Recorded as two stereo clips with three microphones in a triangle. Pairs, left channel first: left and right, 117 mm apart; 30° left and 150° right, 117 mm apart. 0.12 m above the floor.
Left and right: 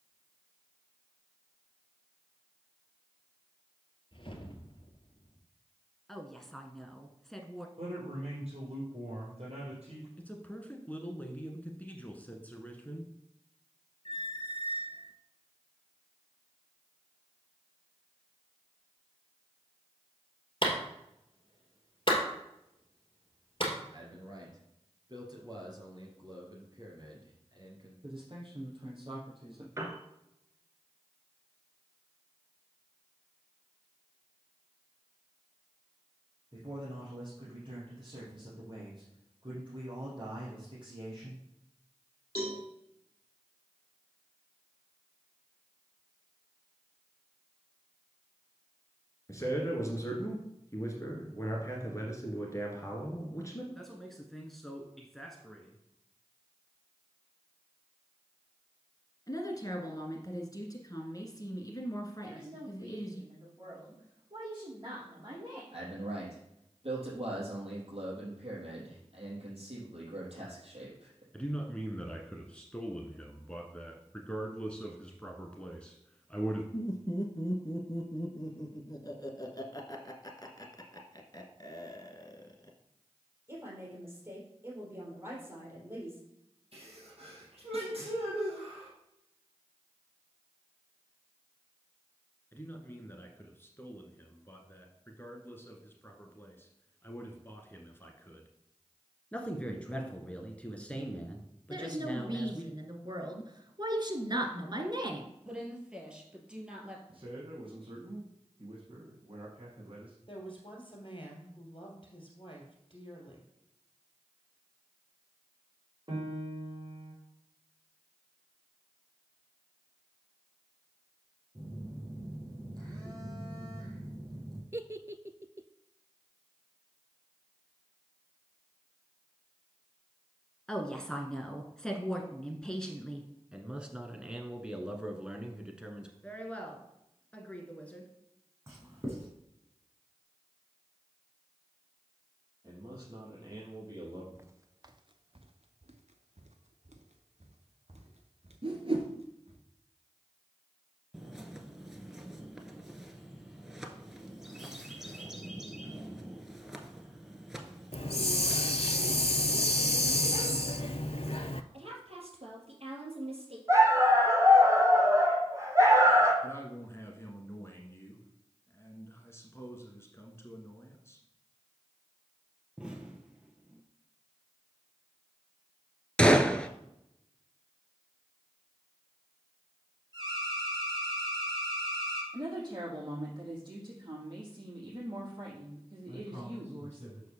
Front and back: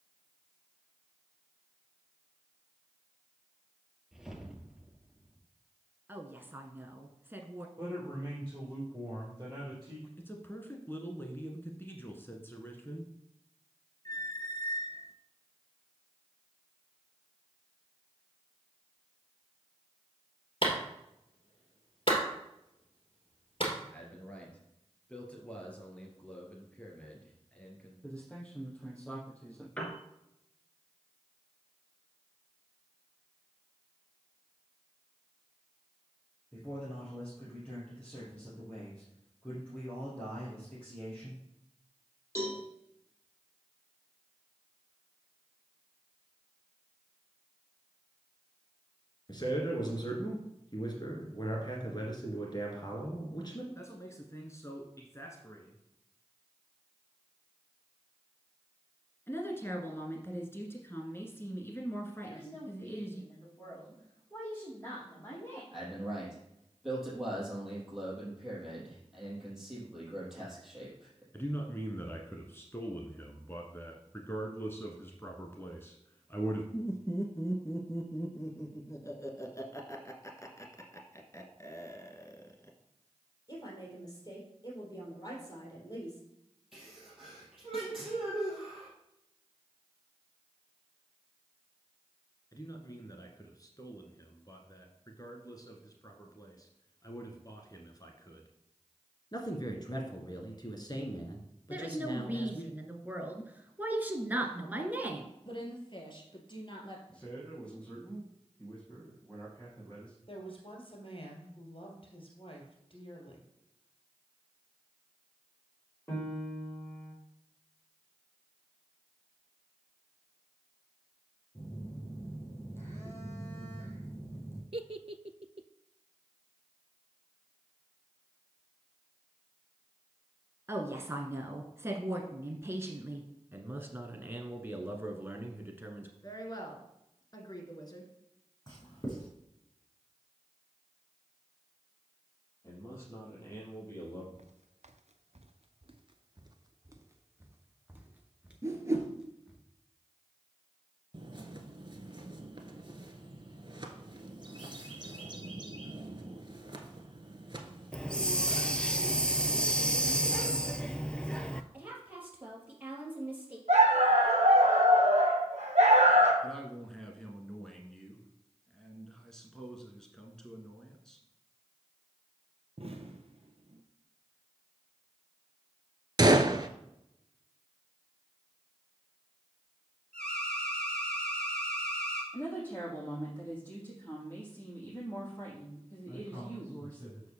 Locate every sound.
4.1 s a whoosh: 125° left, 1.2 m
6.1 s a woman speaking: 175° left, 1.1 m
7.8 s a man speaking: 85° right, 3.5 m
10.2 s a man speaking: 45° left, 1.3 m
14.1 s a squeak: 75° left, 1.0 m
20.6 s a clap: 60° left, 2.5 m
23.9 s a man speaking: 45° right, 2.5 m
28.0 s a man speaking: 50° right, 3.5 m
29.8 s a piano: 40° right, 1.8 m
36.5 s a man speaking: 50° right, 3.5 m
42.4 s a cowbell: 35° right, 4 m
49.3 s a man speaking: 45° left, 2 m
53.8 s a man speaking: 5° left, 1.2 m
59.3 s a woman speaking: 80° left, 1.6 m
62.2 s a woman speaking: 40° right, 4.5 m
65.7 s a man speaking: 65° right, 4.5 m
71.3 s a man speaking: 30° left, 1.1 m
76.7 s laughter: 70° left, 1.3 m
83.5 s a woman speaking: 25° right, 4 m
86.7 s a sneeze: 60° right, 4 m
92.5 s a man speaking: 40° left, 1.5 m
99.3 s a man speaking: 20° left, 1.5 m
101.7 s a woman speaking: 85° right, 1.4 m
105.5 s a woman speaking: 10° right, 2 m
107.1 s a man speaking: 50° right, 5 m
110.3 s a woman speaking: 60° left, 3 m
116.1 s a piano: 45° right, 5 m
121.5 s a phone buzzing: 40° right, 2.5 m
124.7 s a giggle: 150° right, 0.5 m
130.7 s a woman speaking: 170° left, 1.2 m
133.5 s a man speaking: 155° right, 1.1 m
136.2 s a woman speaking: 20° left, 1.7 m
138.7 s writing: 25° right, 4.5 m
142.6 s a man speaking: 35° right, 4 m
144.3 s footsteps: 160° right, 1.0 m; by 149.6 s 65° right, 2.5 m
148.6 s a whoosh: 90° right, 1.4 m
151.1 s a bird: 175° right, 1.1 m
157.9 s a hiss: 110° left, 0.5 m
161.7 s a woman speaking: 75° right, 3 m
163.7 s a dog barking: 155° right, 1.7 m
166.4 s a man speaking: 105° left, 1.5 m
172.8 s an explosion: 170° right, 1.1 m
176.2 s a gunshot: 170° left, 0.7 m
180.1 s an alarm: 50° right, 2.5 m
182.3 s a woman speaking: 40° right, 4.5 m
186.1 s a man speaking: 80° right, 5 m